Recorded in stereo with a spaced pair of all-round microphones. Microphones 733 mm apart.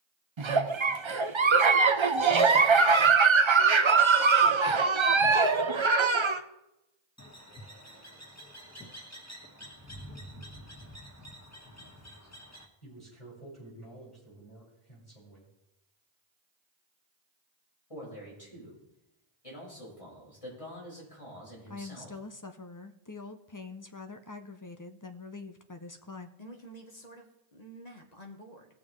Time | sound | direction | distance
0.4 | a giggle | 40° right (ahead or behind) | 0.8 m
7.2 | a bird | 20° left (ahead or behind) | 1.6 m
12.8 | a man speaking | 80° left | 6.5 m
17.9 | a man speaking | 50° left (ahead or behind) | 5.5 m
21.7 | a woman speaking | 30° left (ahead or behind) | 0.6 m
26.4 | a woman speaking | 65° left (ahead or behind) | 1.6 m